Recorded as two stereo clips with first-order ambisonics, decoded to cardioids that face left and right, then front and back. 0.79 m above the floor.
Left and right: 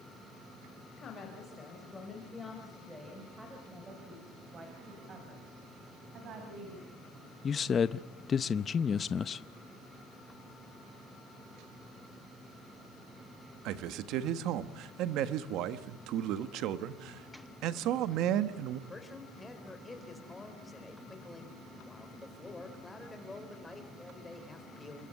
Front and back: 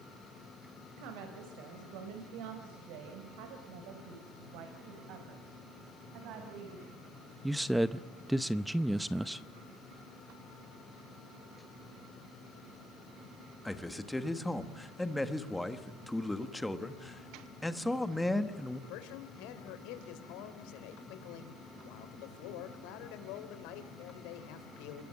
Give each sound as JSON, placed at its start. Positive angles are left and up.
{"t": 1.0, "sound": "a woman speaking", "azimuth_deg": 155, "distance_m": 5.0}
{"t": 7.4, "sound": "a man speaking", "azimuth_deg": 105, "distance_m": 0.6}
{"t": 13.7, "sound": "a man speaking", "azimuth_deg": -85, "distance_m": 1.3}
{"t": 18.9, "sound": "a man speaking", "azimuth_deg": 10, "distance_m": 4.0}